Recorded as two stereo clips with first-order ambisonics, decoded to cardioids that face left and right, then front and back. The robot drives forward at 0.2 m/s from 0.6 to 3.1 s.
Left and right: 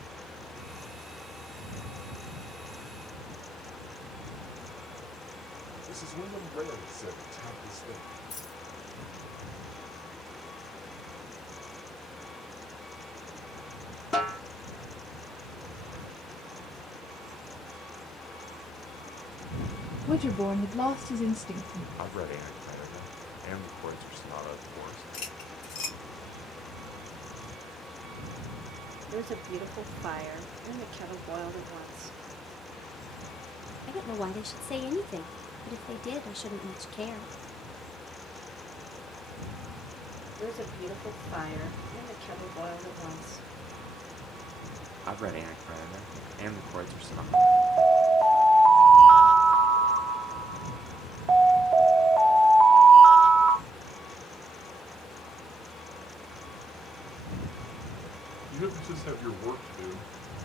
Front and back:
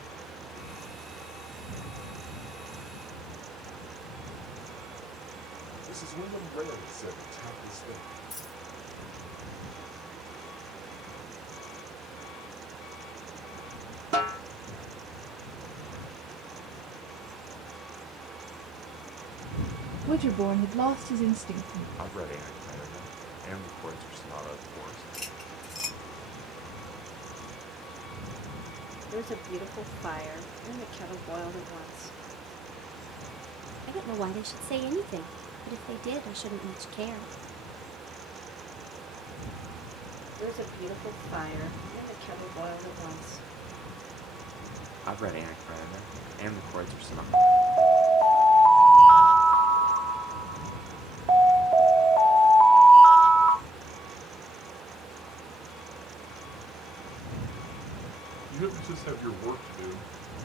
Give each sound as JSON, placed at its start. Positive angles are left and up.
{"t": 5.9, "sound": "a man speaking", "azimuth_deg": 160, "distance_m": 2.0}
{"t": 8.3, "sound": "a dropped coin", "azimuth_deg": 110, "distance_m": 2.0}
{"t": 14.1, "sound": "a snare drum", "azimuth_deg": 165, "distance_m": 1.1}
{"t": 20.1, "sound": "a woman speaking", "azimuth_deg": 165, "distance_m": 0.7}
{"t": 22.0, "sound": "a man speaking", "azimuth_deg": 95, "distance_m": 0.5}
{"t": 25.1, "sound": "cutlery clinking", "azimuth_deg": 105, "distance_m": 1.8}
{"t": 29.1, "sound": "a woman speaking", "azimuth_deg": -110, "distance_m": 0.6}
{"t": 33.9, "sound": "a woman speaking", "azimuth_deg": 160, "distance_m": 0.6}
{"t": 40.4, "sound": "a woman speaking", "azimuth_deg": 155, "distance_m": 1.8}
{"t": 45.0, "sound": "a man speaking", "azimuth_deg": -150, "distance_m": 0.7}
{"t": 47.3, "sound": "an alarm", "azimuth_deg": -155, "distance_m": 1.0}
{"t": 58.5, "sound": "a man speaking", "azimuth_deg": 155, "distance_m": 1.5}